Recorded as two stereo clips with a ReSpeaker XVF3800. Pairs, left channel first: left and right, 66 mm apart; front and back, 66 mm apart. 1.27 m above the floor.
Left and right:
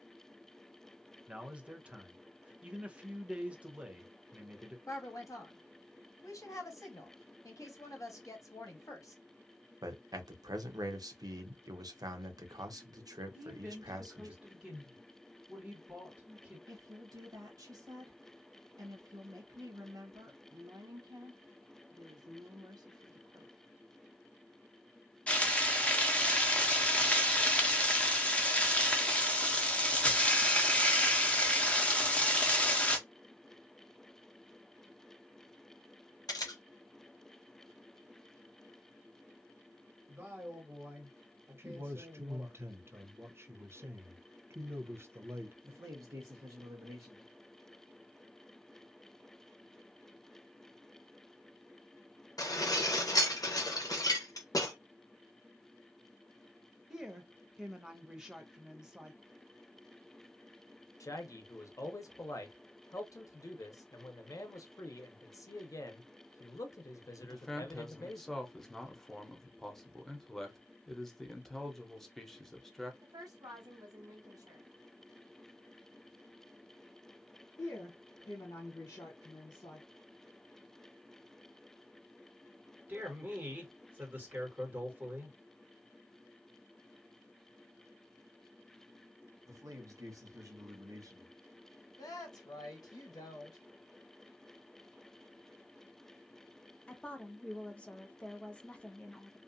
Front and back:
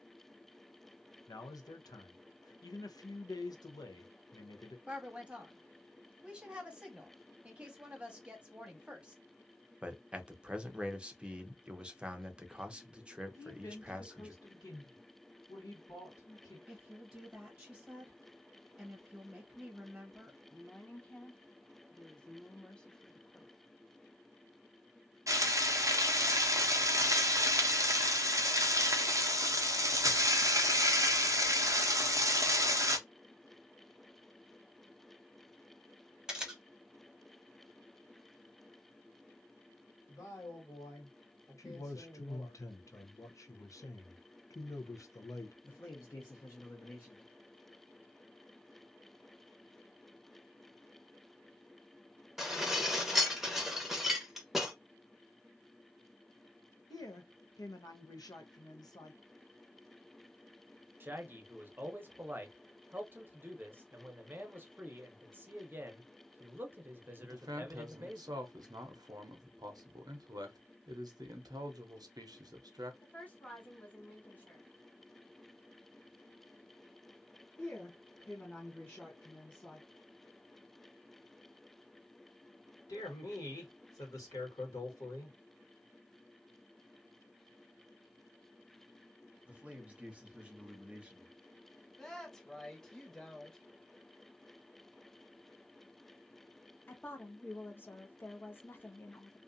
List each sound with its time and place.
1.3 s a man speaking: 15° right, 0.6 m
4.9 s a woman speaking: 110° left, 0.8 m
9.8 s a man speaking: 105° right, 0.6 m
13.3 s a woman speaking: 15° right, 1.6 m
16.7 s a woman speaking: 100° right, 0.9 m
20.5 s a woman speaking: 75° right, 0.8 m
25.3 s frying: 160° left, 0.5 m
36.3 s a camera shutter: 100° left, 0.8 m
40.1 s a man speaking: 30° right, 1.4 m
41.6 s a man speaking: 35° right, 0.6 m
45.6 s a man speaking: 50° right, 0.9 m
52.4 s dishes clattering: 95° left, 0.7 m
56.9 s a woman speaking: 10° right, 0.8 m
61.0 s a man speaking: 125° left, 0.6 m
67.2 s a man speaking: 175° left, 0.6 m
73.0 s a woman speaking: 65° right, 1.3 m
77.6 s a woman speaking: 70° left, 0.6 m
82.9 s a man speaking: 25° right, 1.4 m
89.5 s a man speaking: 110° right, 1.0 m
92.0 s a woman speaking: 80° left, 0.8 m
96.9 s a woman speaking: 30° left, 0.5 m